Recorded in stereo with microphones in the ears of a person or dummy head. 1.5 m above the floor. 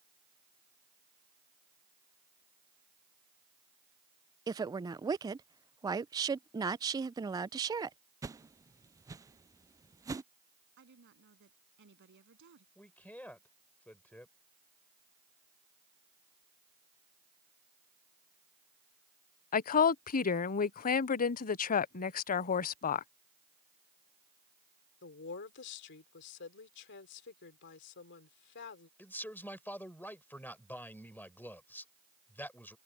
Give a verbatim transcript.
If it were not wicked, why should not she have been allowed to share it? I do not know that anybody ever doubted. We can't, said Tip. I called Peter and we clambered into the truck next our horse box. The war of the street was suddenly transfigured by some unfathomable... It serves my father right for not buying me my gloves. That was...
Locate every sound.
4.5 s a woman speaking: 15° right (ahead or behind)
8.2 s a whoosh: 20° right (ahead or behind)
10.8 s a woman speaking: 60° right (ahead or behind)
12.8 s a man speaking: 5° left (ahead or behind)
19.5 s a woman speaking: 40° left (ahead or behind)
25.0 s a woman speaking: 70° left (ahead or behind)
29.0 s a man speaking: 15° left (ahead or behind)